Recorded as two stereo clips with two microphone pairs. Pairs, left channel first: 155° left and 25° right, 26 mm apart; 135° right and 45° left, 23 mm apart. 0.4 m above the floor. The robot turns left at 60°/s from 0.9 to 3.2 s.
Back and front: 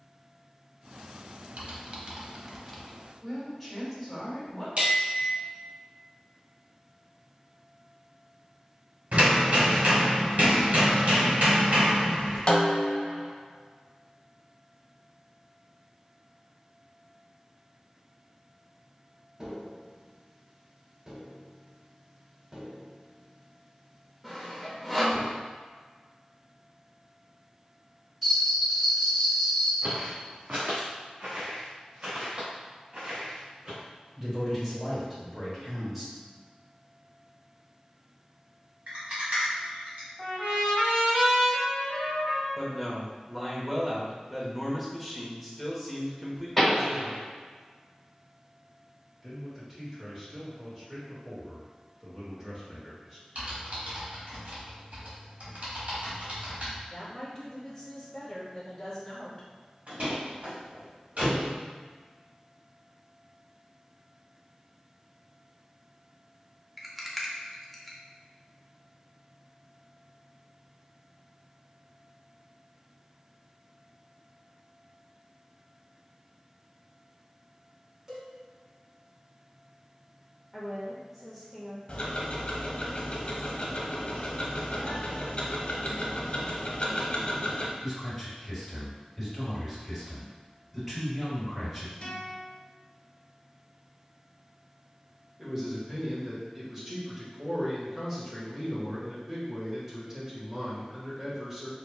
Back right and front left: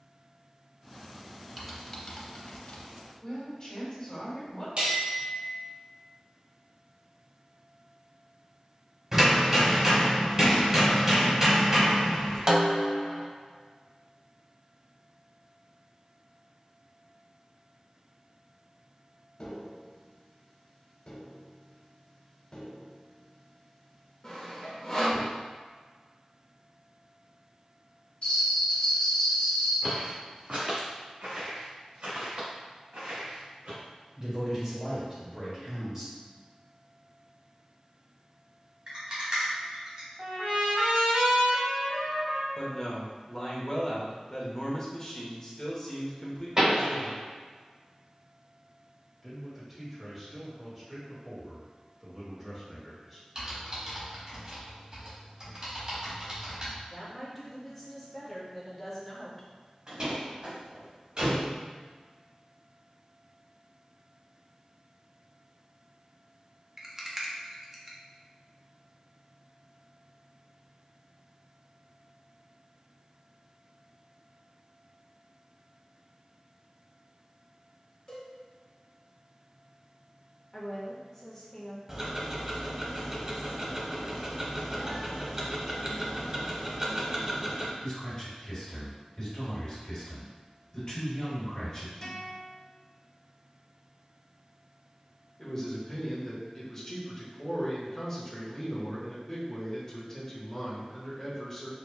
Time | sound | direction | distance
1.6 | typing on a keyboard | 40° right | 0.6 m
3.2 | a woman speaking | 105° right | 1.6 m
4.8 | a bell | 15° left | 1.9 m
9.1 | hammering | 25° right | 1.2 m
12.5 | a snare drum | 110° left | 0.6 m
19.4 | tapping | 85° right | 0.6 m
24.2 | sawing | 100° right | 1.0 m
28.2 | a bell | 110° right | 1.5 m
29.8 | footsteps | 10° right | 1.4 m
34.2 | a man speaking | 50° left | 1.4 m
38.9 | a rattle | 5° right | 1.8 m
40.2 | a trumpet | 25° left | 1.1 m
42.6 | a man speaking | 95° right | 0.9 m
46.6 | a pop | 75° left | 1.0 m
49.2 | a man speaking | 20° right | 1.2 m
53.4 | typing on a keyboard | 15° right | 1.2 m
56.9 | a woman speaking | 140° left | 0.8 m
59.9 | a door slam | straight ahead | 1.8 m
66.8 | a rattle | 65° left | 0.5 m
78.1 | a cowbell | 90° right | 1.1 m
80.5 | a woman speaking | 105° right | 1.0 m
81.9 | ticking | 115° left | 0.5 m
87.8 | a man speaking | 100° right | 1.7 m
92.0 | a guitar | 175° left | 0.8 m
95.4 | a man speaking | 80° right | 1.0 m